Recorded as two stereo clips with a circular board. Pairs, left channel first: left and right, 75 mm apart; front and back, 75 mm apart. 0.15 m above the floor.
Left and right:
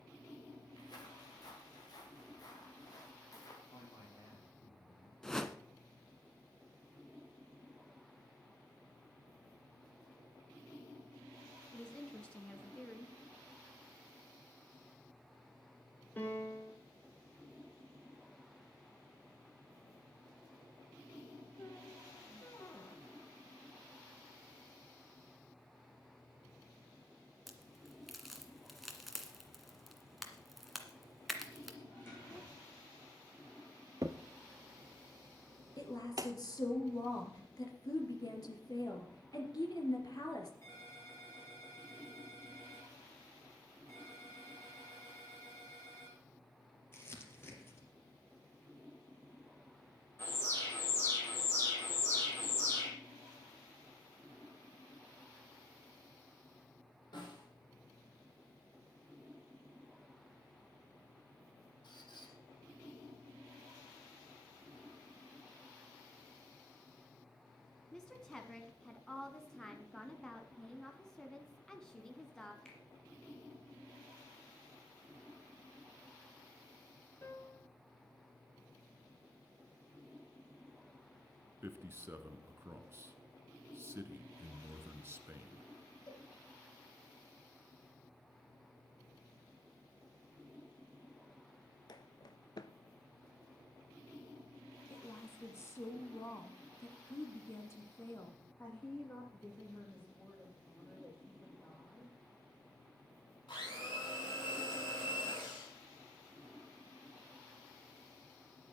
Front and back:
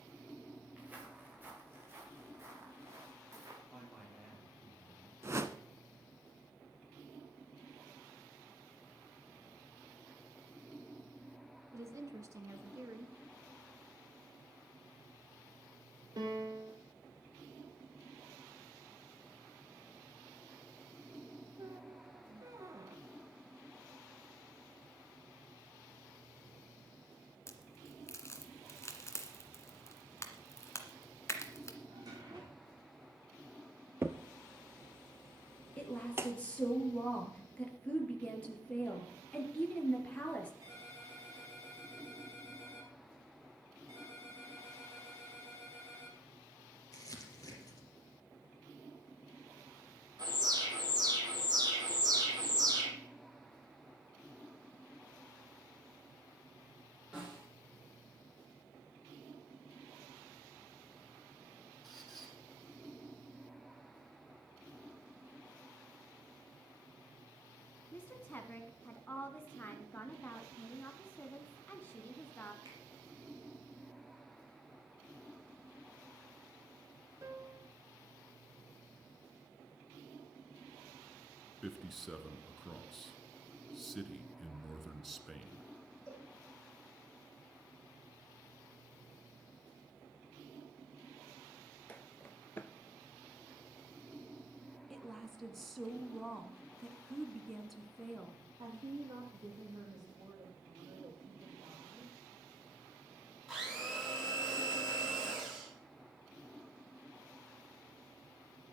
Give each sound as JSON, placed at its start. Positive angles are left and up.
{"t": 0.8, "sound": "footsteps", "azimuth_deg": 110, "distance_m": 5.0}
{"t": 3.7, "sound": "a man speaking", "azimuth_deg": 90, "distance_m": 3.5}
{"t": 5.2, "sound": "a whoosh", "azimuth_deg": 170, "distance_m": 0.9}
{"t": 11.7, "sound": "a woman speaking", "azimuth_deg": 160, "distance_m": 1.7}
{"t": 16.2, "sound": "a piano", "azimuth_deg": 155, "distance_m": 2.5}
{"t": 21.6, "sound": "a squeak", "azimuth_deg": 140, "distance_m": 0.8}
{"t": 27.5, "sound": "a crack", "azimuth_deg": -5, "distance_m": 1.7}
{"t": 31.9, "sound": "a drawer", "azimuth_deg": 150, "distance_m": 6.0}
{"t": 34.0, "sound": "a crack", "azimuth_deg": -125, "distance_m": 0.9}
{"t": 35.8, "sound": "a woman speaking", "azimuth_deg": 70, "distance_m": 3.0}
{"t": 40.6, "sound": "a ringtone", "azimuth_deg": 140, "distance_m": 7.5}
{"t": 46.9, "sound": "crumpling", "azimuth_deg": 35, "distance_m": 3.5}
{"t": 50.2, "sound": "an alarm", "azimuth_deg": 145, "distance_m": 6.5}
{"t": 57.1, "sound": "a snare drum", "azimuth_deg": 100, "distance_m": 6.0}
{"t": 61.8, "sound": "a squeak", "azimuth_deg": 90, "distance_m": 3.0}
{"t": 67.9, "sound": "a woman speaking", "azimuth_deg": 15, "distance_m": 1.1}
{"t": 72.7, "sound": "a finger snap", "azimuth_deg": 170, "distance_m": 3.5}
{"t": 77.2, "sound": "a piano", "azimuth_deg": 140, "distance_m": 1.1}
{"t": 81.6, "sound": "a man speaking", "azimuth_deg": -90, "distance_m": 1.2}
{"t": 86.1, "sound": "a cowbell", "azimuth_deg": 75, "distance_m": 5.0}
{"t": 91.9, "sound": "footsteps", "azimuth_deg": 70, "distance_m": 0.6}
{"t": 94.9, "sound": "a woman speaking", "azimuth_deg": 90, "distance_m": 1.8}
{"t": 98.6, "sound": "a woman speaking", "azimuth_deg": 155, "distance_m": 7.5}
{"t": 103.5, "sound": "a blender", "azimuth_deg": 95, "distance_m": 7.0}